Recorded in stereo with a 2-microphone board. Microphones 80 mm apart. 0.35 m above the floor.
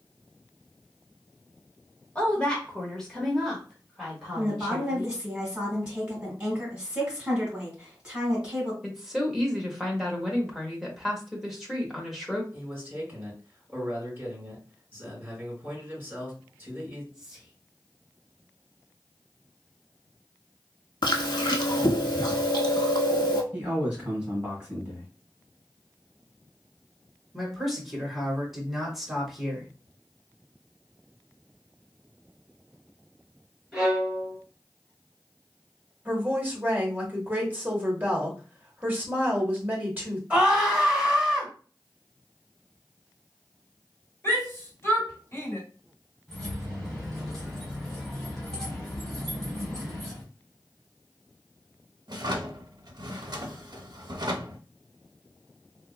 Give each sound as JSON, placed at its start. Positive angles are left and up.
{"t": 2.1, "sound": "a woman speaking", "side_deg": 15, "distance_m": 1.0}
{"t": 4.3, "sound": "a woman speaking", "side_deg": -10, "distance_m": 2.0}
{"t": 8.8, "sound": "a woman speaking", "side_deg": -5, "distance_m": 0.9}
{"t": 12.5, "sound": "a man speaking", "side_deg": -25, "distance_m": 1.9}
{"t": 17.1, "sound": "whispering", "side_deg": -10, "distance_m": 2.0}
{"t": 21.0, "sound": "chewing", "side_deg": 70, "distance_m": 0.6}
{"t": 23.5, "sound": "a man speaking", "side_deg": -15, "distance_m": 2.0}
{"t": 27.3, "sound": "a man speaking", "side_deg": -5, "distance_m": 1.3}
{"t": 33.7, "sound": "a violin", "side_deg": -10, "distance_m": 1.9}
{"t": 36.0, "sound": "a woman speaking", "side_deg": -20, "distance_m": 1.0}
{"t": 40.3, "sound": "a scream", "side_deg": -15, "distance_m": 1.8}
{"t": 44.2, "sound": "a shout", "side_deg": 30, "distance_m": 1.6}
{"t": 46.3, "sound": "keys jangling", "side_deg": 10, "distance_m": 1.7}
{"t": 52.1, "sound": "a drawer", "side_deg": -65, "distance_m": 0.6}